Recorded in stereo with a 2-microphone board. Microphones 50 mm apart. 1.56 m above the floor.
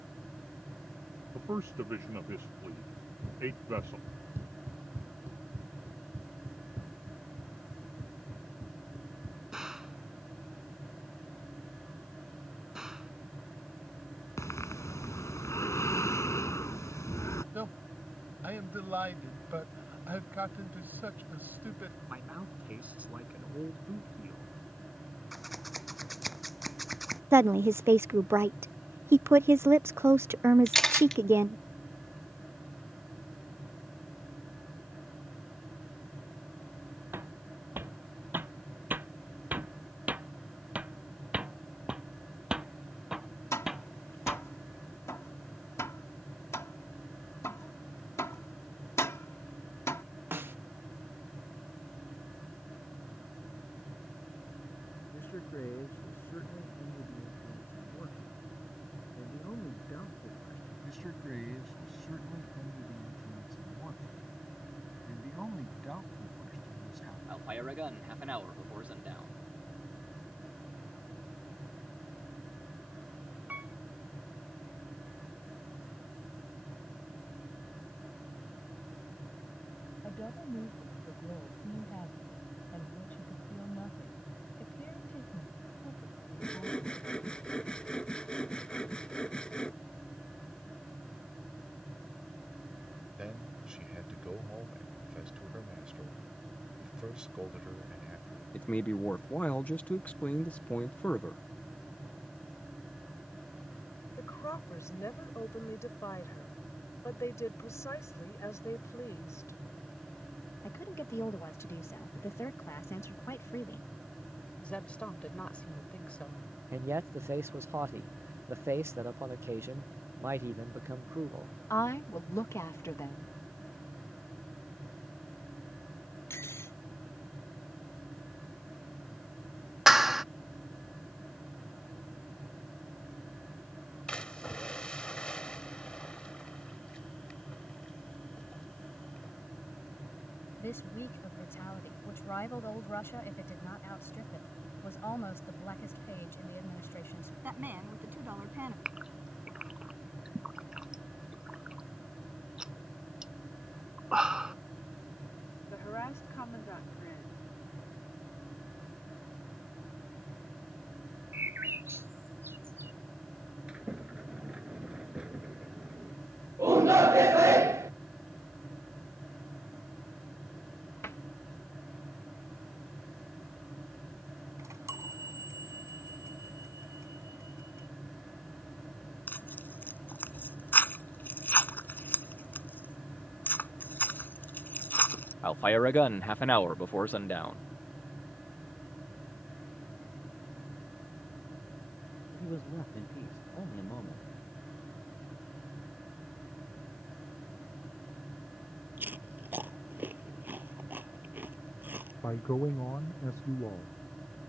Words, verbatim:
The first division of his fleet, eight vessels, No, I am delighted, but I've got into such a stupid... My mouth tastes like an old boot heel. Suddenly his face grew bright. He put his lips close to Irma's cheek again. Mister Graves was certainly envious of working, and the only doubtful question... Mister Graves was certainly under the influence of morphine, and the only doubtful question was how... I'll fire a gun half an hour before sundown. A double movement of the globe seemed hazardous, and of which he could feel nothing. Appeared to him perfectly impossible. Then she had to go home and confess to her master, who first scolded her and afterward. It may be worthwhile just to explain this point further. The Croppers never openly defied her, but they did precisely as they pleased. I couldn't get the older ones to do so, but the third class answered quite freely. Zeb Stump did not seem to think so. And yet the face was haughty, the face that upon occasion might even become cruel. I will look after them. This week of brutality, which rivaled old Russia if it did not outstrip it, was almost the blackest page in the administration's... That man with the two dollar pan... The harassed Commandant grinned. I'll fire a gun half an hour before sundown. He was left in peace only a moment. By going on as you are,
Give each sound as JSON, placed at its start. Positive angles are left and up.
{"t": 1.3, "sound": "a man speaking", "side_deg": -80}
{"t": 3.0, "sound": "running footsteps", "side_deg": -55}
{"t": 9.5, "sound": "a gunshot", "side_deg": -15}
{"t": 14.4, "sound": "breathing", "side_deg": 85}
{"t": 17.5, "sound": "a man speaking", "side_deg": -40}
{"t": 22.1, "sound": "a man speaking", "side_deg": -30}
{"t": 25.3, "sound": "scissors", "side_deg": 0}
{"t": 27.3, "sound": "a woman speaking", "side_deg": -55}
{"t": 30.7, "sound": "a camera shutter", "side_deg": 10}
{"t": 37.1, "sound": "footsteps", "side_deg": -50}
{"t": 43.5, "sound": "tapping", "side_deg": 75}
{"t": 50.3, "sound": "a snare drum", "side_deg": -50}
{"t": 55.1, "sound": "a man speaking", "side_deg": 45}
{"t": 60.8, "sound": "a man speaking", "side_deg": 0}
{"t": 67.3, "sound": "a man speaking", "side_deg": -30}
{"t": 73.5, "sound": "a piano", "side_deg": -30}
{"t": 80.0, "sound": "a woman speaking", "side_deg": 30}
{"t": 86.4, "sound": "sawing", "side_deg": 15}
{"t": 93.2, "sound": "a man speaking", "side_deg": -20}
{"t": 98.5, "sound": "a man speaking", "side_deg": 30}
{"t": 104.2, "sound": "a woman speaking", "side_deg": 75}
{"t": 110.6, "sound": "a woman speaking", "side_deg": 75}
{"t": 114.6, "sound": "a woman speaking", "side_deg": 25}
{"t": 116.7, "sound": "a man speaking", "side_deg": -60}
{"t": 121.7, "sound": "a woman speaking", "side_deg": 80}
{"t": 126.3, "sound": "cutlery clinking", "side_deg": 55}
{"t": 129.9, "sound": "a clap", "side_deg": -10}
{"t": 134.1, "sound": "a splash", "side_deg": 20}
{"t": 140.6, "sound": "a woman speaking", "side_deg": 55}
{"t": 147.4, "sound": "a woman speaking", "side_deg": -40}
{"t": 148.8, "sound": "a gasp", "side_deg": -15}
{"t": 155.7, "sound": "a woman speaking", "side_deg": 60}
{"t": 161.3, "sound": "a bird", "side_deg": -55}
{"t": 163.7, "sound": "a sliding door", "side_deg": -20}
{"t": 166.6, "sound": "a shout", "side_deg": -75}
{"t": 171.0, "sound": "a cupboard door", "side_deg": 75}
{"t": 174.6, "sound": "a chime", "side_deg": -80}
{"t": 179.3, "sound": "tearing paper", "side_deg": 40}
{"t": 185.4, "sound": "a man speaking", "side_deg": 35}
{"t": 192.3, "sound": "a man speaking", "side_deg": 60}
{"t": 199.0, "sound": "chewing", "side_deg": -45}
{"t": 202.2, "sound": "a man speaking", "side_deg": 80}